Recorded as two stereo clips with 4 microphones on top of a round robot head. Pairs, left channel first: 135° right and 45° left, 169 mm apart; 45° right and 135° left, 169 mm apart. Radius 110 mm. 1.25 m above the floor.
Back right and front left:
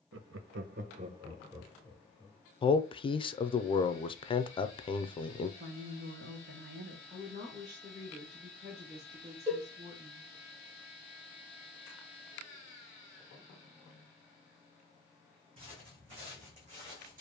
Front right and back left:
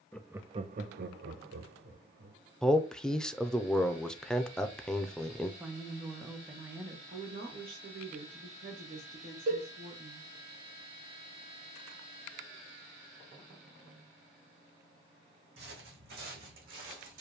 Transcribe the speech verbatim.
Whole piece of the world was pent up painfully in Finding the door open, I entered. I would not wish the reader to be prejudiced against Miss Wharton.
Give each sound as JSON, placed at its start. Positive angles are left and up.
{"t": 0.1, "sound": "laughter", "azimuth_deg": 35, "distance_m": 0.5}
{"t": 2.6, "sound": "a man speaking", "azimuth_deg": -130, "distance_m": 0.6}
{"t": 5.6, "sound": "a woman speaking", "azimuth_deg": 55, "distance_m": 1.1}
{"t": 7.1, "sound": "a woman speaking", "azimuth_deg": 100, "distance_m": 1.6}
{"t": 9.5, "sound": "a cowbell", "azimuth_deg": 100, "distance_m": 2.0}
{"t": 15.6, "sound": "footsteps", "azimuth_deg": 110, "distance_m": 3.0}